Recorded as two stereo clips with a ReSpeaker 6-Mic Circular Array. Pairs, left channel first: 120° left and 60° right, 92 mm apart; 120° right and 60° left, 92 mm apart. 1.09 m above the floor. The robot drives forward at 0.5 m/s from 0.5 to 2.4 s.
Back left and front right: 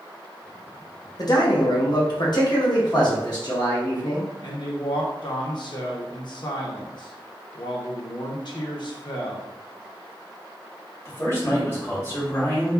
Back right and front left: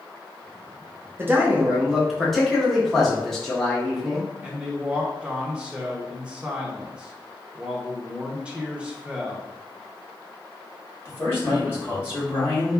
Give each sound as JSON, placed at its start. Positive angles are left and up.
{"t": 1.2, "sound": "a man speaking", "azimuth_deg": 110, "distance_m": 0.6}
{"t": 4.4, "sound": "a woman speaking", "azimuth_deg": 135, "distance_m": 0.6}
{"t": 11.1, "sound": "a man speaking", "azimuth_deg": 180, "distance_m": 1.4}